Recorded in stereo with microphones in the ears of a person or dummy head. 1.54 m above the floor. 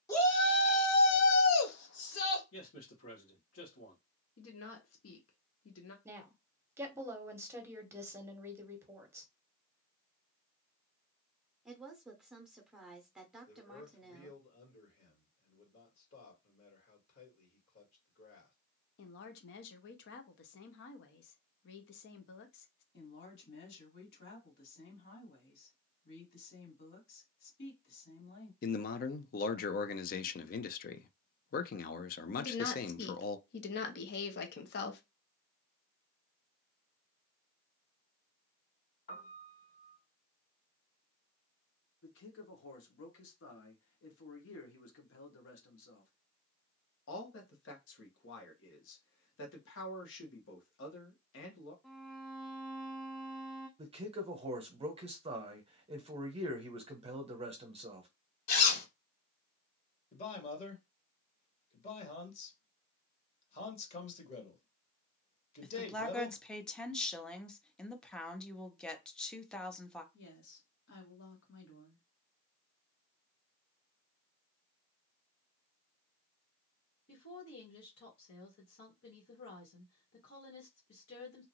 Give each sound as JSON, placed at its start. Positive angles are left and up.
{"t": 0.1, "sound": "a shout", "side_deg": 15, "distance_m": 1.0}
{"t": 2.5, "sound": "a man speaking", "side_deg": 80, "distance_m": 1.4}
{"t": 4.4, "sound": "a woman speaking", "side_deg": 75, "distance_m": 1.1}
{"t": 6.0, "sound": "a woman speaking", "side_deg": -15, "distance_m": 1.0}
{"t": 11.7, "sound": "a woman speaking", "side_deg": -5, "distance_m": 0.7}
{"t": 13.5, "sound": "a man speaking", "side_deg": 60, "distance_m": 1.9}
{"t": 19.0, "sound": "a woman speaking", "side_deg": 70, "distance_m": 0.9}
{"t": 22.9, "sound": "a woman speaking", "side_deg": 70, "distance_m": 2.0}
{"t": 28.6, "sound": "a man speaking", "side_deg": 50, "distance_m": 0.5}
{"t": 32.4, "sound": "a woman speaking", "side_deg": 65, "distance_m": 0.9}
{"t": 39.1, "sound": "a piano", "side_deg": 45, "distance_m": 2.5}
{"t": 42.0, "sound": "a man speaking", "side_deg": 75, "distance_m": 1.2}
{"t": 47.1, "sound": "a man speaking", "side_deg": 80, "distance_m": 1.4}
{"t": 51.8, "sound": "a violin", "side_deg": 5, "distance_m": 0.5}
{"t": 53.8, "sound": "a man speaking", "side_deg": -25, "distance_m": 0.8}
{"t": 58.5, "sound": "a zipper", "side_deg": 50, "distance_m": 2.0}
{"t": 60.1, "sound": "a man speaking", "side_deg": 40, "distance_m": 1.4}
{"t": 65.6, "sound": "a woman speaking", "side_deg": 0, "distance_m": 0.7}
{"t": 70.1, "sound": "a woman speaking", "side_deg": 65, "distance_m": 1.7}
{"t": 77.1, "sound": "a woman speaking", "side_deg": 65, "distance_m": 1.9}